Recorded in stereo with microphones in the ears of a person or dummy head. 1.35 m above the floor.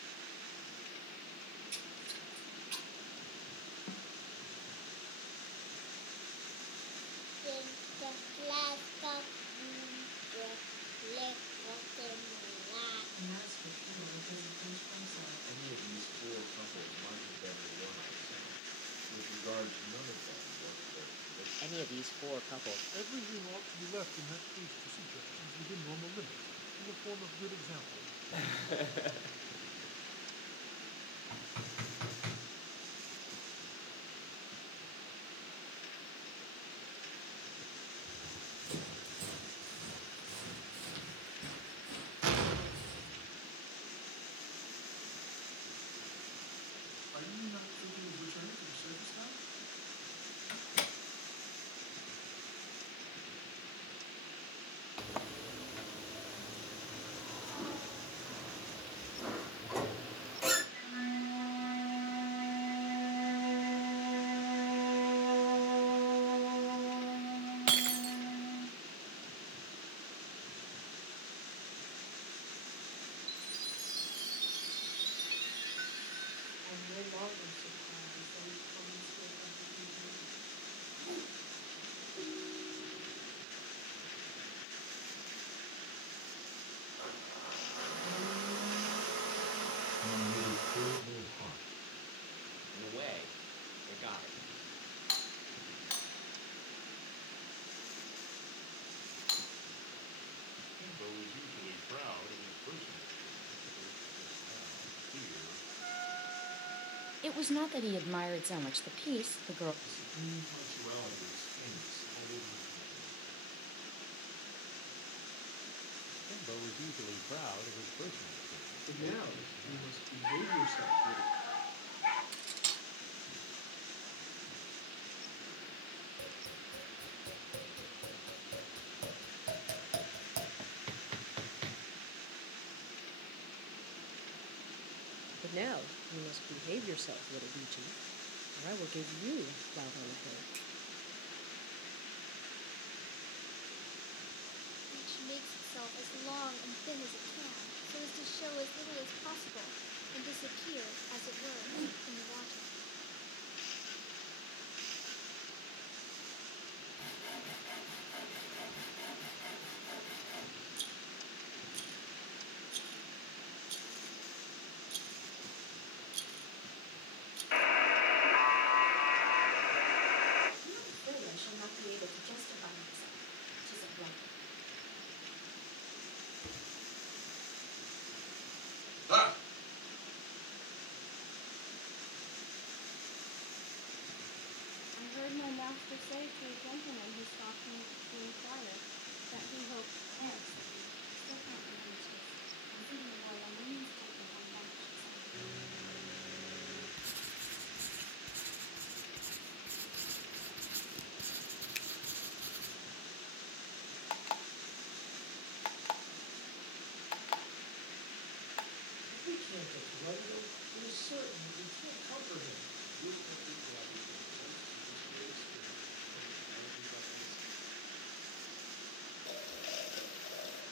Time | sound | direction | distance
1.5 | a splash | 50° right (ahead or behind) | 5 m
3.9 | a snare drum | 55° left (ahead or behind) | 0.5 m
7.4 | singing | 25° right (ahead or behind) | 0.9 m
13.1 | a woman speaking | 70° right (ahead or behind) | 4.5 m
15.5 | a man speaking | 45° right (ahead or behind) | 3 m
21.6 | a man speaking | centre (ahead or behind) | 0.5 m
22.9 | a man speaking | 10° right (ahead or behind) | 0.7 m
28.3 | laughter | 35° left (ahead or behind) | 1.1 m
31.3 | knocking | 80° right | 5 m
38.0 | running footsteps | 45° right (ahead or behind) | 2 m
42.2 | an explosion | 70° right (ahead or behind) | 1.2 m
47.1 | a man speaking | 80° right | 3.5 m
50.5 | a door slam | 40° left (ahead or behind) | 0.9 m
55.0 | a sliding door | 5° right (ahead or behind) | 1.3 m
60.8 | a flute | 50° right (ahead or behind) | 2.5 m
67.7 | breaking glass | 30° right (ahead or behind) | 0.6 m
73.3 | a chime | 20° right (ahead or behind) | 1.0 m
76.7 | a woman speaking | 35° right (ahead or behind) | 3.5 m
80.8 | a whoosh | 65° right (ahead or behind) | 3.5 m
82.2 | a ringtone | 15° left (ahead or behind) | 3 m
87.0 | a blender | 65° right (ahead or behind) | 1.6 m
90.0 | a man speaking | 50° right (ahead or behind) | 4 m
92.7 | a man speaking | 30° right (ahead or behind) | 1.6 m
95.1 | a doorbell | 15° left (ahead or behind) | 3 m
100.8 | a man speaking | 35° right (ahead or behind) | 2.0 m
105.7 | a trumpet | 40° right (ahead or behind) | 0.7 m
107.2 | a woman speaking | 5° right (ahead or behind) | 0.6 m
109.8 | a man speaking | 80° right | 5.5 m
116.3 | a man speaking | 30° left (ahead or behind) | 0.7 m
118.9 | a woman speaking | 70° left (ahead or behind) | 1.9 m
120.2 | a dog barking | 60° left (ahead or behind) | 2 m
122.3 | cutlery clinking | 60° right (ahead or behind) | 0.9 m
126.2 | tapping | 80° right | 4 m
130.6 | knocking | 35° right (ahead or behind) | 0.9 m
135.4 | a woman speaking | 40° right (ahead or behind) | 0.5 m
140.5 | a finger snap | 85° right | 4.5 m
144.9 | a woman speaking | 20° left (ahead or behind) | 1.0 m
151.6 | a whoosh | 55° right (ahead or behind) | 1.1 m
157.0 | sawing | 10° left (ahead or behind) | 3.5 m
160.8 | a rattle | 70° right (ahead or behind) | 0.8 m
167.5 | a buzzer | 55° left (ahead or behind) | 1.9 m
170.6 | a woman speaking | 65° right (ahead or behind) | 5 m
176.4 | a thud | 80° right | 6 m
179.1 | a shout | 80° right | 4.5 m
185.0 | a woman speaking | 35° left (ahead or behind) | 2 m
190.2 | a woman speaking | 70° right (ahead or behind) | 5.5 m
195.3 | a microwave | 15° right (ahead or behind) | 1.6 m
197.0 | writing | 10° right (ahead or behind) | 0.5 m
201.8 | a finger snap | centre (ahead or behind) | 0.6 m
204.1 | an alarm clock | 25° left (ahead or behind) | 0.8 m
209.1 | a man speaking | 60° right (ahead or behind) | 3.5 m
212.8 | a man speaking | 85° right | 4.5 m
219.2 | boiling | 65° left (ahead or behind) | 1.7 m